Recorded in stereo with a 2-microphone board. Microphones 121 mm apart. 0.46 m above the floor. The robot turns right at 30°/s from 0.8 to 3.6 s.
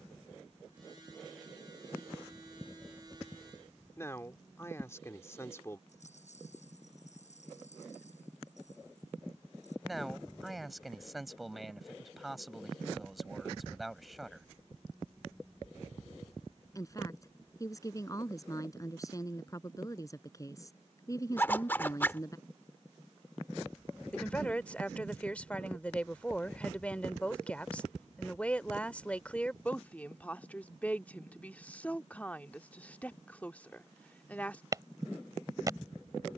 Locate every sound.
4.0 s a man speaking: 20° left (ahead or behind)
5.9 s a rattle: 70° left (ahead or behind)
9.9 s a man speaking: centre (ahead or behind)
16.8 s a woman speaking: 30° left (ahead or behind)
21.4 s a zipper: 15° left (ahead or behind)
24.1 s a woman speaking: 10° left (ahead or behind)
29.6 s a woman speaking: 15° left (ahead or behind)
34.7 s a clap: 30° right (ahead or behind)